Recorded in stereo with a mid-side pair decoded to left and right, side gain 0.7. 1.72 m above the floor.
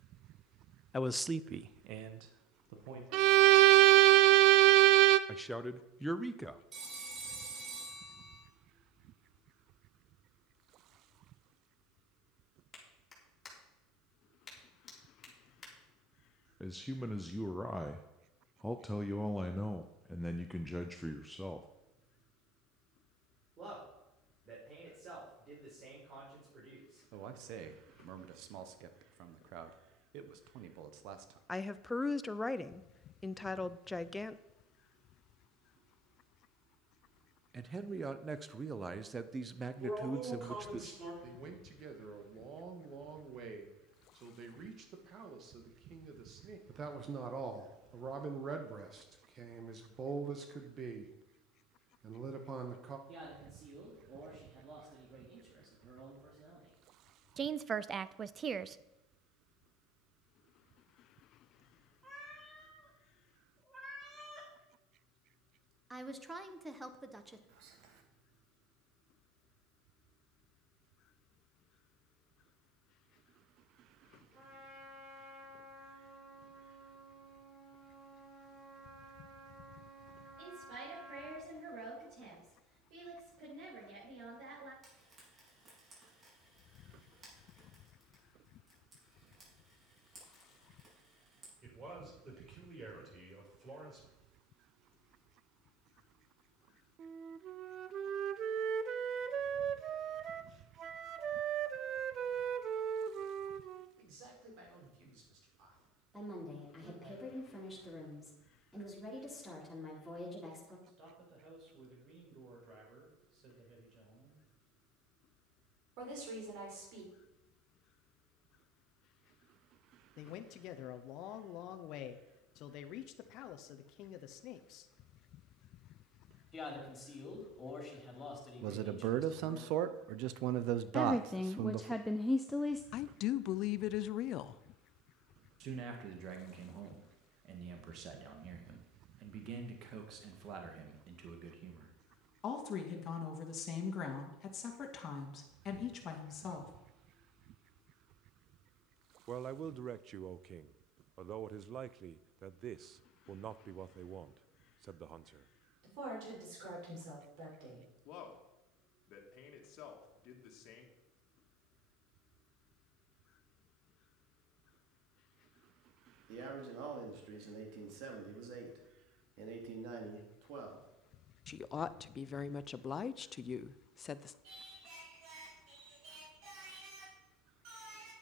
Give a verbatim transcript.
I was sleepy, and the point... I shouted, Eureka! As human as you or I, I'll tell you all I know, and then you can judge for yourself. Love, that pain itself did the same conscience produce. Oh, I say, murmured a small skeptic from the crowd. It was twenty bullets last time. I have perused a writing entitled Gigant... And Henry ought next realize that these magnitudes in which the... They went together a long, long way, till they reached the palace of the king of the snakes. But that was not all. A robin redbreast came as bold as could be, and lit upon the cup. She either concealed, or she had lost any great interest in her own personality. Jane's first act was tears. I was trying to help the Duchess. In spite of prayers and heroic attempts, Felix could never get beyond that last. It was the peculiarity of Florence. Exactly my own views, Mister Pyle. By Monday, I had papered and furnished the rooms, and was ready to start on my voyage of exploration. Stop at the house where the green door driver, said the heavy gentleman. For this reason I speak. They went together a long, long way, till they reached the palace of the king of the snakes. She either concealed, or she had lost any... Was it a bird of some sort, or just one of those dots? Everything which before? had been hastily... I do believe it is real. Soon after, the dragon came home, and the emperor sat down near him, and began to coax and flatter him into a good humor. All three had gone over the same ground at separate times, and each by himself. Well, I will direct you, O king, although it is likely that this will not be what they want, said the hunter. Defarge had described himself that day. Love, that pain itself did the same. The average in all industries in eighteen seventy was eight. In eighteen ninety, twelve. She ought to be very much obliged to you, said the...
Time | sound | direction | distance
0.9 | a man speaking | 25° left | 0.6 m
3.1 | a violin | 60° right | 0.6 m
5.3 | a man speaking | straight ahead | 0.9 m
6.7 | a phone ringing | 30° right | 4 m
12.7 | a clap | 20° left | 3.5 m
16.6 | a man speaking | 5° left | 0.7 m
23.6 | a man speaking | 35° right | 5 m
27.1 | a man speaking | 65° right | 1.4 m
31.5 | a woman speaking | 15° left | 0.7 m
37.5 | a man speaking | 20° right | 1.0 m
39.8 | a man speaking | 25° right | 5 m
41.2 | a man speaking | 45° right | 2.5 m
46.7 | a man speaking | 30° right | 1.4 m
53.1 | a man speaking | 45° right | 3.5 m
57.4 | a woman speaking | 30° right | 0.6 m
62.0 | a cat meowing | 10° right | 3.5 m
65.9 | a woman speaking | 10° right | 1.3 m
67.5 | whispering | 70° right | 2.5 m
74.3 | a trumpet | 30° right | 5 m
80.4 | a woman speaking | 60° right | 6 m
84.8 | frying | 30° right | 6 m
91.6 | a man speaking | 30° right | 6.5 m
97.0 | a flute | 40° right | 0.7 m
104.0 | a man speaking | 65° right | 5.5 m
106.1 | a woman speaking | straight ahead | 4 m
110.9 | a man speaking | 40° right | 6 m
116.0 | a woman speaking | 65° right | 5.5 m
120.2 | a man speaking | 60° left | 1.0 m
126.5 | a man speaking | 25° left | 5 m
128.6 | a man speaking | 65° right | 0.7 m
130.9 | a woman speaking | 5° left | 0.6 m
132.9 | a woman speaking | 55° left | 0.5 m
135.6 | a man speaking | 50° right | 2 m
142.4 | a woman speaking | 35° left | 2 m
149.3 | a man speaking | 40° right | 0.6 m
155.8 | a woman speaking | 65° right | 7 m
158.1 | a man speaking | 60° left | 2 m
166.3 | a man speaking | 65° right | 3 m
171.5 | a woman speaking | 30° left | 0.6 m
174.4 | singing | 60° right | 4 m